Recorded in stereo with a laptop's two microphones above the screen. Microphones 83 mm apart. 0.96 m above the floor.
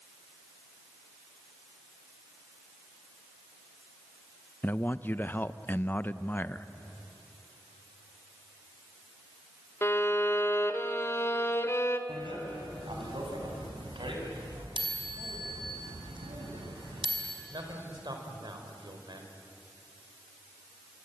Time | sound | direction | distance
4.6 | a man speaking | 25° left (ahead or behind) | 0.6 m
9.8 | a violin | 30° left (ahead or behind) | 1.7 m
12.1 | a bicycle bell | 85° right | 5 m
17.5 | a man speaking | 60° right (ahead or behind) | 3.5 m